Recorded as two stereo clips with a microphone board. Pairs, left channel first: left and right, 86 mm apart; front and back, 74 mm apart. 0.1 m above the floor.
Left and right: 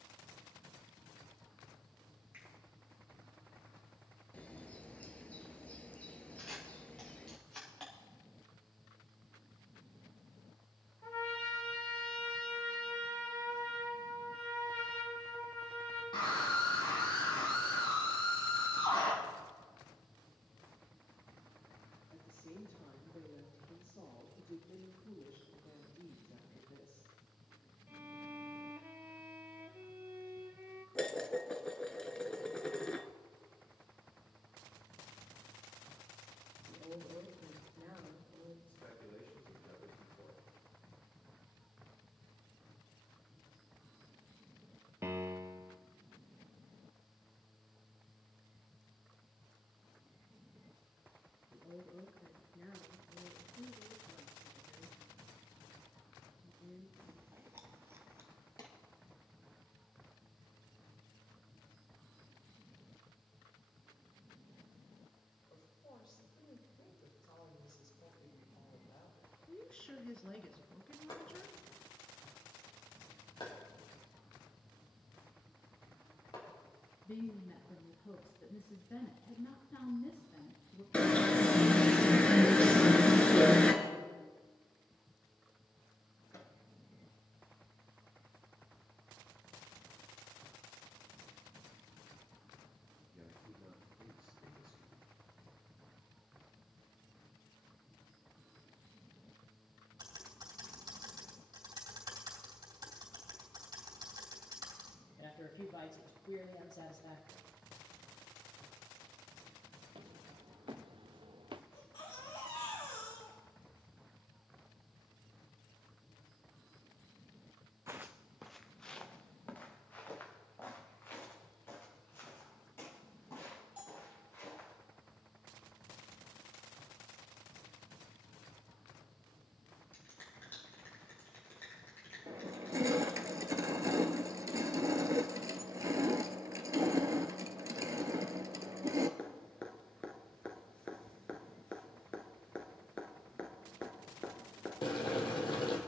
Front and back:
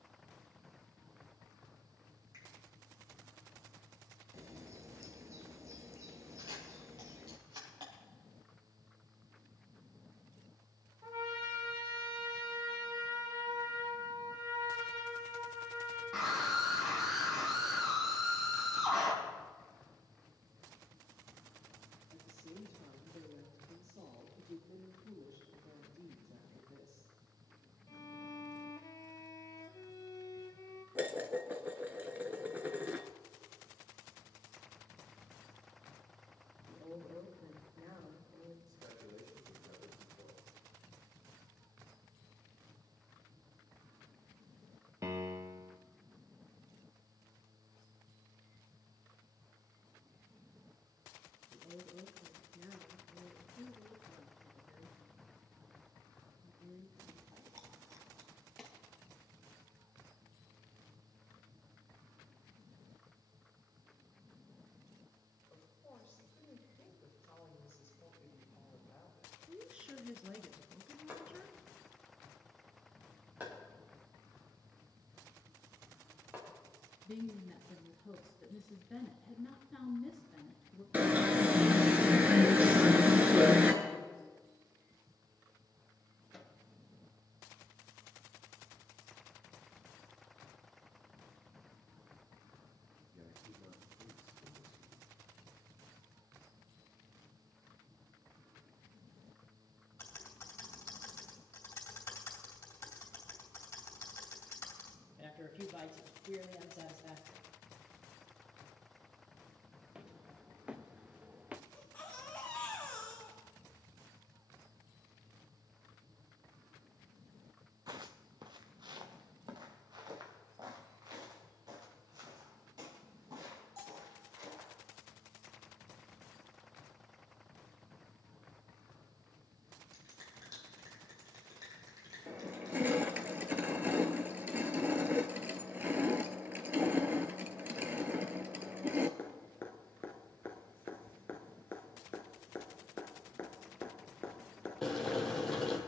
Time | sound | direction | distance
2.3 | a finger snap | 160° right | 4 m
4.3 | a bird | 160° left | 0.7 m
6.4 | a camera shutter | 175° left | 5 m
11.0 | a trumpet | 150° left | 4.5 m
16.1 | a scream | 95° left | 5 m
22.1 | a woman speaking | 150° left | 7.5 m
27.9 | a violin | 30° right | 0.8 m
30.9 | dishes clattering | 160° left | 0.8 m
36.7 | a woman speaking | 145° right | 3 m
38.6 | a man speaking | 160° left | 6.5 m
45.0 | a piano | 145° right | 0.5 m
51.5 | a woman speaking | 165° left | 1.6 m
57.0 | chewing | 145° right | 1.1 m
58.6 | a clap | 90° left | 1.9 m
65.5 | a woman speaking | 65° left | 4.5 m
69.5 | a woman speaking | 145° left | 1.3 m
71.1 | chopping | 115° left | 5.5 m
77.0 | a woman speaking | 85° left | 1.3 m
80.9 | an alarm | 145° left | 1.4 m
86.3 | a microwave | 90° left | 1.3 m
93.1 | a man speaking | 170° right | 2 m
100.0 | typing on a keyboard | 55° right | 2.5 m
105.2 | a man speaking | 115° left | 2.5 m
110.0 | footsteps | 100° right | 1.5 m
111.7 | a baby crying | 65° left | 4 m
117.9 | footsteps | 145° right | 0.6 m
123.8 | a bell | 160° right | 3 m
129.9 | a finger snap | 155° left | 4.5 m
132.3 | crushing | 125° right | 0.7 m
139.2 | dripping | 30° left | 1.1 m
144.8 | boiling | 85° left | 2 m